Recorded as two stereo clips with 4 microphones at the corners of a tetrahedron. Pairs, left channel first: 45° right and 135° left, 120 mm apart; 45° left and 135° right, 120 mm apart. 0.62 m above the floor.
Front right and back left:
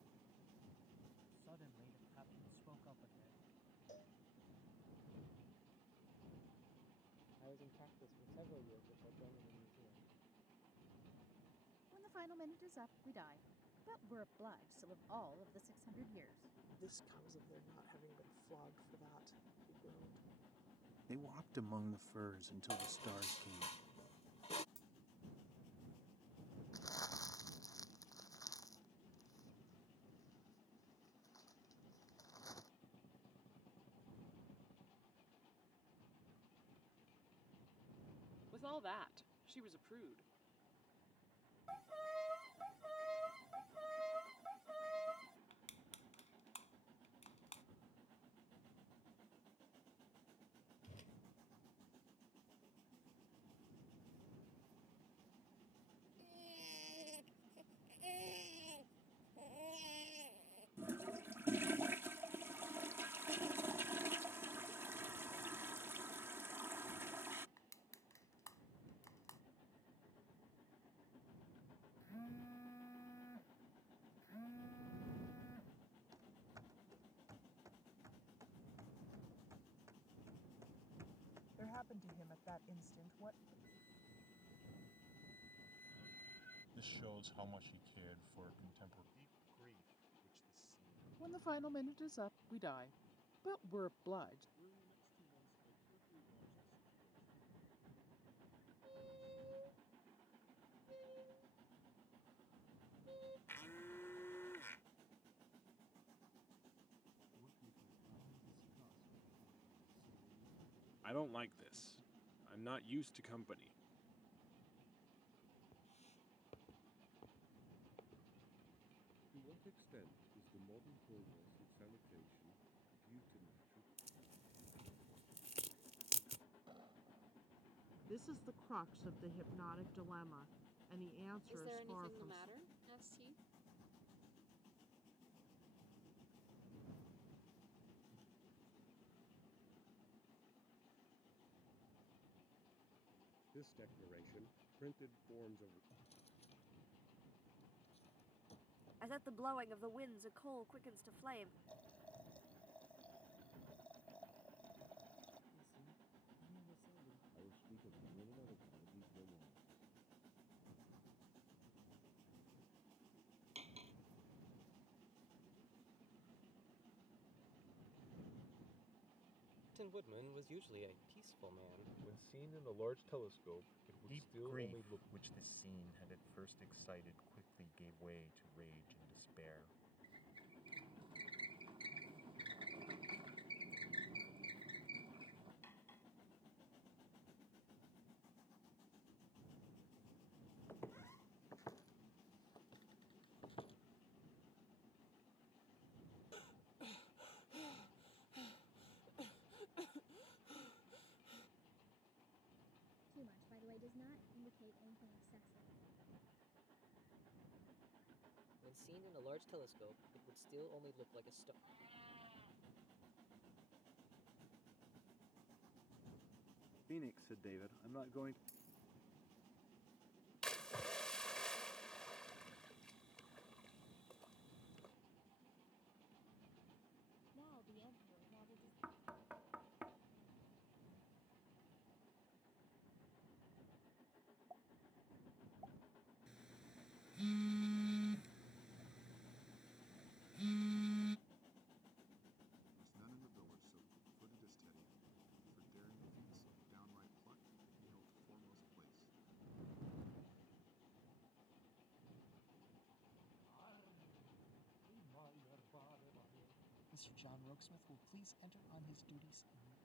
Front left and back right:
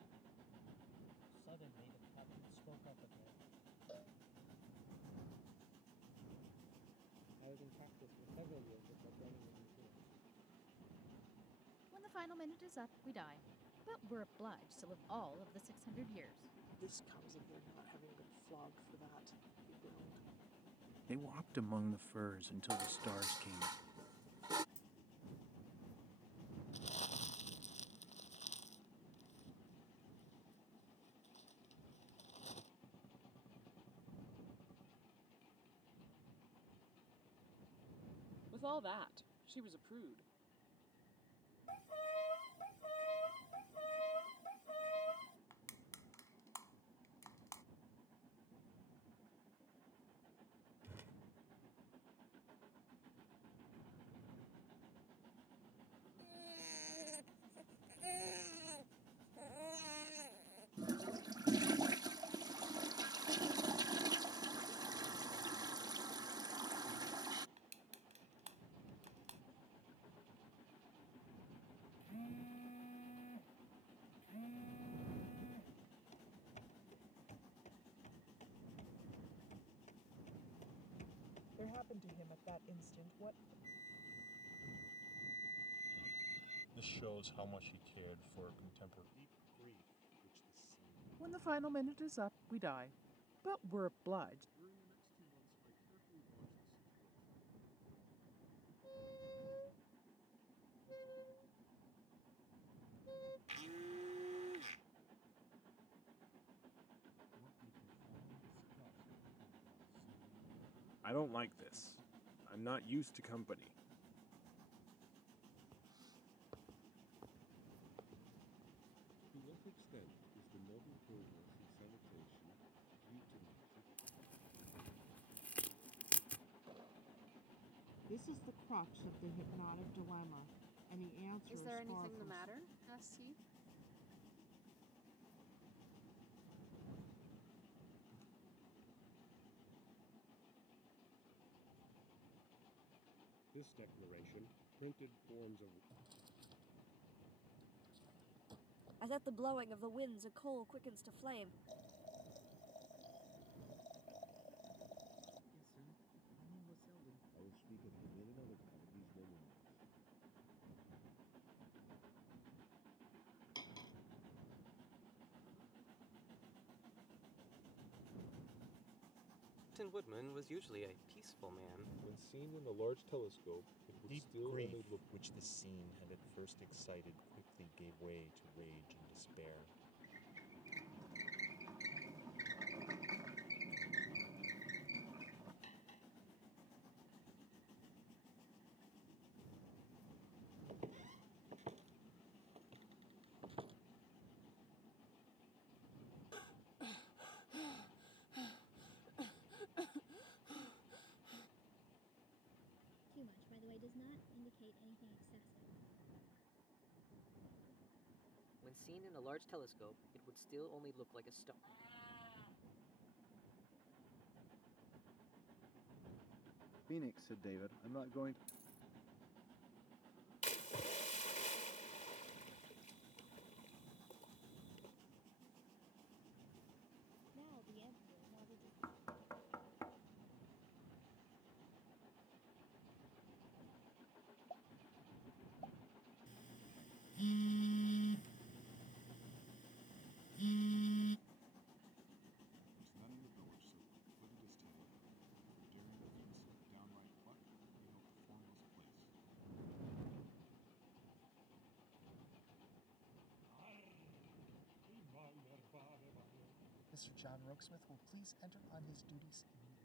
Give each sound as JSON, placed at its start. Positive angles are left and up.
{"t": 1.3, "sound": "a man speaking", "azimuth_deg": 65}
{"t": 3.9, "sound": "a cowbell", "azimuth_deg": -35}
{"t": 7.4, "sound": "a man speaking", "azimuth_deg": -105}
{"t": 11.9, "sound": "a woman speaking", "azimuth_deg": 145}
{"t": 16.8, "sound": "a woman speaking", "azimuth_deg": 5}
{"t": 21.1, "sound": "a man speaking", "azimuth_deg": 165}
{"t": 22.7, "sound": "dishes clattering", "azimuth_deg": -80}
{"t": 24.8, "sound": "a dropped coin", "azimuth_deg": 45}
{"t": 26.7, "sound": "crumpling", "azimuth_deg": 20}
{"t": 32.8, "sound": "a gunshot", "azimuth_deg": -15}
{"t": 38.5, "sound": "a woman speaking", "azimuth_deg": -145}
{"t": 41.7, "sound": "a violin", "azimuth_deg": 50}
{"t": 45.5, "sound": "crushing", "azimuth_deg": -20}
{"t": 50.8, "sound": "a whoosh", "azimuth_deg": -65}
{"t": 56.2, "sound": "a baby crying", "azimuth_deg": 155}
{"t": 60.8, "sound": "a toilet flushing", "azimuth_deg": -170}
{"t": 67.6, "sound": "crushing", "azimuth_deg": -110}
{"t": 72.0, "sound": "a phone buzzing", "azimuth_deg": 20}
{"t": 76.1, "sound": "running footsteps", "azimuth_deg": 70}
{"t": 81.6, "sound": "a woman speaking", "azimuth_deg": 20}
{"t": 83.6, "sound": "a flute", "azimuth_deg": -120}
{"t": 86.8, "sound": "a man speaking", "azimuth_deg": 85}
{"t": 89.1, "sound": "a man speaking", "azimuth_deg": 45}
{"t": 91.2, "sound": "a woman speaking", "azimuth_deg": -80}
{"t": 94.5, "sound": "a man speaking", "azimuth_deg": -85}
{"t": 98.8, "sound": "a squeak", "azimuth_deg": 100}
{"t": 103.5, "sound": "a blender", "azimuth_deg": -115}
{"t": 107.3, "sound": "a man speaking", "azimuth_deg": -170}
{"t": 111.0, "sound": "a man speaking", "azimuth_deg": 30}
{"t": 115.7, "sound": "footsteps", "azimuth_deg": -75}
{"t": 119.3, "sound": "a man speaking", "azimuth_deg": 60}
{"t": 124.0, "sound": "tearing paper", "azimuth_deg": 120}
{"t": 126.7, "sound": "an explosion", "azimuth_deg": 180}
{"t": 128.1, "sound": "a woman speaking", "azimuth_deg": 50}
{"t": 131.5, "sound": "a woman speaking", "azimuth_deg": 165}
{"t": 138.1, "sound": "a whoosh", "azimuth_deg": 115}
{"t": 143.5, "sound": "a man speaking", "azimuth_deg": 15}
{"t": 145.9, "sound": "a drawer", "azimuth_deg": -80}
{"t": 149.0, "sound": "a woman speaking", "azimuth_deg": -155}
{"t": 151.7, "sound": "boiling", "azimuth_deg": 35}
{"t": 155.5, "sound": "a man speaking", "azimuth_deg": -35}
{"t": 157.3, "sound": "a man speaking", "azimuth_deg": 30}
{"t": 163.6, "sound": "cutlery clinking", "azimuth_deg": 100}
{"t": 169.8, "sound": "a man speaking", "azimuth_deg": 135}
{"t": 172.0, "sound": "a man speaking", "azimuth_deg": 30}
{"t": 174.1, "sound": "a man speaking", "azimuth_deg": 30}
{"t": 180.0, "sound": "a squeak", "azimuth_deg": 165}
{"t": 185.6, "sound": "cutlery clinking", "azimuth_deg": 25}
{"t": 190.7, "sound": "footsteps", "azimuth_deg": -120}
{"t": 196.3, "sound": "breathing", "azimuth_deg": -5}
{"t": 203.1, "sound": "a woman speaking", "azimuth_deg": 70}
{"t": 208.6, "sound": "a man speaking", "azimuth_deg": 125}
{"t": 211.6, "sound": "a cat meowing", "azimuth_deg": 95}
{"t": 216.9, "sound": "a man speaking", "azimuth_deg": 10}
{"t": 218.5, "sound": "a dropped coin", "azimuth_deg": -165}
{"t": 220.4, "sound": "a splash", "azimuth_deg": 40}
{"t": 227.3, "sound": "a woman speaking", "azimuth_deg": -95}
{"t": 228.8, "sound": "knocking", "azimuth_deg": 70}
{"t": 234.5, "sound": "a pop", "azimuth_deg": 70}
{"t": 236.3, "sound": "a phone buzzing", "azimuth_deg": 50}
{"t": 242.8, "sound": "a man speaking", "azimuth_deg": -165}
{"t": 253.5, "sound": "singing", "azimuth_deg": -100}
{"t": 256.9, "sound": "a man speaking", "azimuth_deg": -5}